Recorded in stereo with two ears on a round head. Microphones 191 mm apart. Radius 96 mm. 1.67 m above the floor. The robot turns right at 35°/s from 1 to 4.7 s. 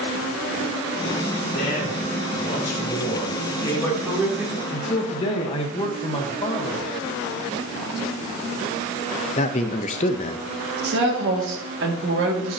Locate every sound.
1.5 s a man speaking: 90° left, 3 m; by 4.5 s 165° right, 3 m
4.7 s a man speaking: 25° left (ahead or behind), 1.2 m
9.4 s a man speaking: 30° left (ahead or behind), 0.7 m
10.8 s a woman speaking: 55° right (ahead or behind), 2 m